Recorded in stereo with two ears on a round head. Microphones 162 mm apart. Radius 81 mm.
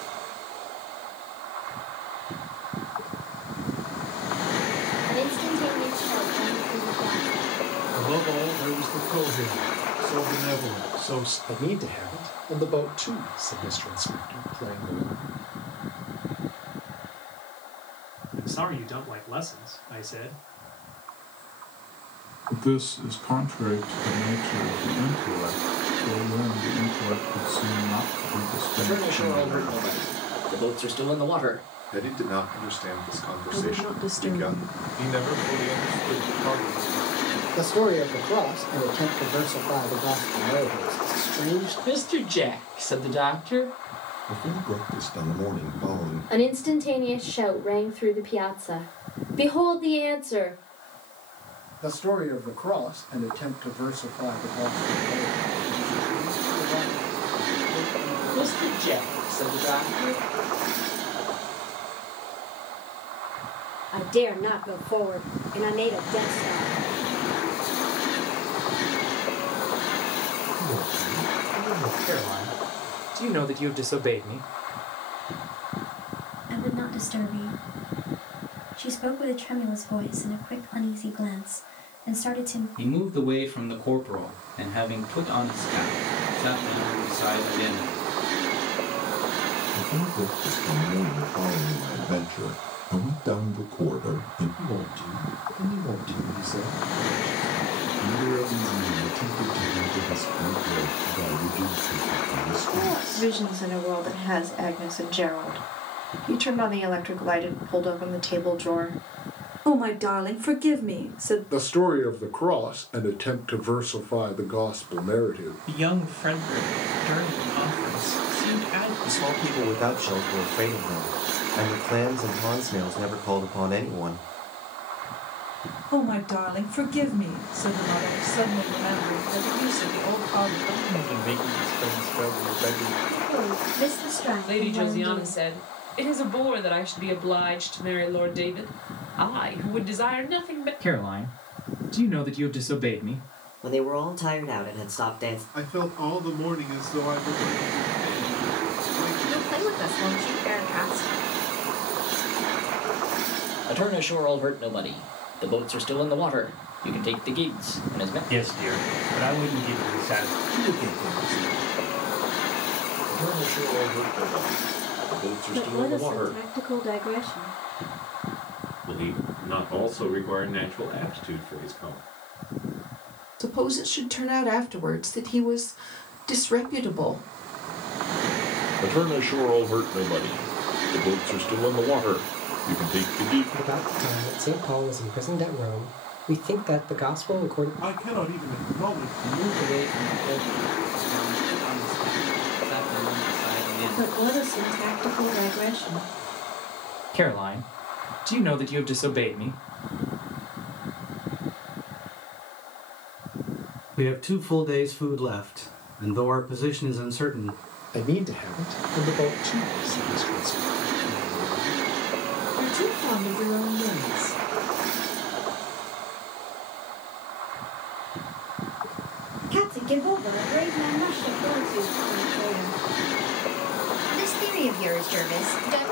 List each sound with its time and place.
5.1 s a woman speaking: 10° left (ahead or behind), 1.2 m; by 7.5 s 10° right (ahead or behind), 2 m
7.9 s a man speaking: 10° right (ahead or behind), 1.1 m
11.5 s a man speaking: 30° left (ahead or behind), 1.6 m
18.4 s a man speaking: 25° left (ahead or behind), 3.5 m
22.5 s a man speaking: 25° left (ahead or behind), 3.5 m
28.8 s a man speaking: 20° left (ahead or behind), 3 m
31.9 s a man speaking: 10° left (ahead or behind), 2.5 m
33.5 s a woman speaking: 20° left (ahead or behind), 0.8 m
35.0 s a man speaking: 5° left (ahead or behind), 2.5 m
37.6 s a man speaking: 20° left (ahead or behind), 0.9 m
41.9 s a woman speaking: 5° left (ahead or behind), 2.5 m
44.3 s a man speaking: 30° left (ahead or behind), 2.5 m
46.3 s a woman speaking: 35° left (ahead or behind), 1.2 m
51.8 s a man speaking: 20° left (ahead or behind), 1.9 m
58.3 s a woman speaking: 10° right (ahead or behind), 1.9 m
63.9 s a woman speaking: 40° left (ahead or behind), 2.5 m
70.6 s a man speaking: 30° right (ahead or behind), 1.4 m
72.0 s a man speaking: 15° right (ahead or behind), 0.8 m
76.5 s a woman speaking: 50° left (ahead or behind), 3.5 m
82.8 s a man speaking: 55° left (ahead or behind), 2.5 m
89.8 s a man speaking: 30° right (ahead or behind), 1.4 m
94.6 s a man speaking: 10° right (ahead or behind), 1.4 m
98.0 s a man speaking: 20° left (ahead or behind), 3.5 m
102.7 s a woman speaking: 5° left (ahead or behind), 2.5 m
109.7 s a woman speaking: 10° right (ahead or behind), 1.1 m
111.5 s a man speaking: 15° left (ahead or behind), 1.0 m
115.7 s a woman speaking: 45° right (ahead or behind), 1.6 m
119.0 s a man speaking: 15° right (ahead or behind), 0.8 m
125.9 s a woman speaking: 35° left (ahead or behind), 2.5 m
130.7 s a man speaking: centre (ahead or behind), 0.8 m
133.1 s a woman speaking: 45° left (ahead or behind), 2 m
134.5 s a woman speaking: 60° left (ahead or behind), 1.8 m
140.8 s a man speaking: 30° left (ahead or behind), 3.5 m
143.6 s a man speaking: 20° left (ahead or behind), 1.0 m
145.5 s a man speaking: 15° left (ahead or behind), 2.5 m
149.3 s a woman speaking: 5° right (ahead or behind), 0.8 m
153.7 s a man speaking: 35° left (ahead or behind), 1.1 m
158.3 s a man speaking: 10° right (ahead or behind), 2.5 m
160.5 s a man speaking: 45° left (ahead or behind), 3 m
163.1 s a man speaking: 15° right (ahead or behind), 1.6 m
165.5 s a woman speaking: 35° left (ahead or behind), 2 m
168.9 s a man speaking: 20° left (ahead or behind), 3.5 m
173.4 s a woman speaking: 20° left (ahead or behind), 1.6 m
178.8 s a man speaking: 10° right (ahead or behind), 0.8 m
183.5 s a man speaking: 30° right (ahead or behind), 1.0 m
187.8 s a man speaking: 15° left (ahead or behind), 2.5 m
189.2 s a man speaking: 50° left (ahead or behind), 2 m
194.0 s a woman speaking: 40° left (ahead or behind), 1.6 m
197.1 s a man speaking: 35° left (ahead or behind), 1.3 m
204.0 s a man speaking: 15° left (ahead or behind), 1.7 m
207.9 s a man speaking: 25° left (ahead or behind), 0.8 m
212.6 s a woman speaking: 20° left (ahead or behind), 1.5 m
219.5 s a woman speaking: 40° right (ahead or behind), 1.2 m
224.1 s a woman speaking: 45° left (ahead or behind), 1.6 m